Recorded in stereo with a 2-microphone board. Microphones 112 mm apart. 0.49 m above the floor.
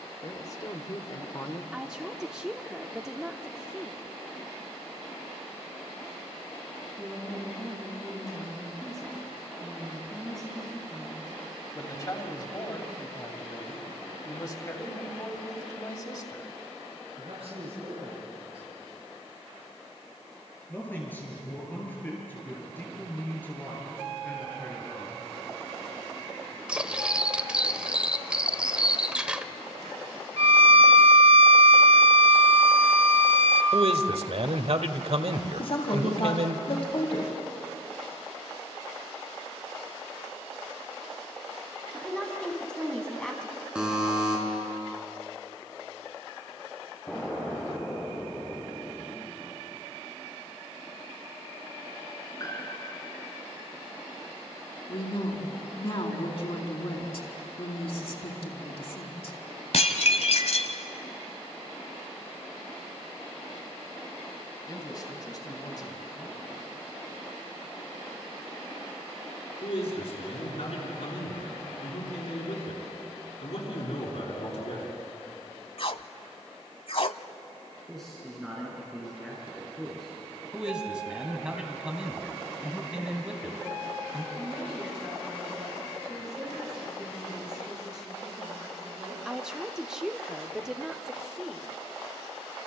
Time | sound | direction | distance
0.2 | a man speaking | 30° left (ahead or behind) | 1.6 m
1.7 | a woman speaking | 5° right (ahead or behind) | 1.3 m
7.0 | a woman speaking | 5° left (ahead or behind) | 7 m
11.8 | a man speaking | 35° left (ahead or behind) | 3 m
17.2 | a man speaking | 50° right (ahead or behind) | 8 m
20.7 | a man speaking | 15° left (ahead or behind) | 7 m
26.7 | cutlery clinking | 10° right (ahead or behind) | 0.8 m
30.4 | a violin | 65° right (ahead or behind) | 1.5 m
33.7 | a man speaking | 65° right (ahead or behind) | 1.5 m
35.6 | a woman speaking | 55° left (ahead or behind) | 3 m
41.9 | a woman speaking | 5° left (ahead or behind) | 4.5 m
43.8 | a buzzer | 10° right (ahead or behind) | 6 m
47.1 | an explosion | 15° left (ahead or behind) | 8.5 m
52.4 | a piano | 30° left (ahead or behind) | 4.5 m
54.9 | a woman speaking | 55° left (ahead or behind) | 4.5 m
59.7 | dishes clattering | 70° left (ahead or behind) | 1.8 m
64.7 | a man speaking | 35° left (ahead or behind) | 3.5 m
69.6 | a man speaking | 65° left (ahead or behind) | 7.5 m
75.8 | tape being pulled | 55° left (ahead or behind) | 0.7 m
77.9 | a man speaking | centre (ahead or behind) | 5.5 m
80.5 | a man speaking | 10° right (ahead or behind) | 3 m
84.3 | a woman speaking | 5° right (ahead or behind) | 9 m
89.2 | a woman speaking | 5° right (ahead or behind) | 1.3 m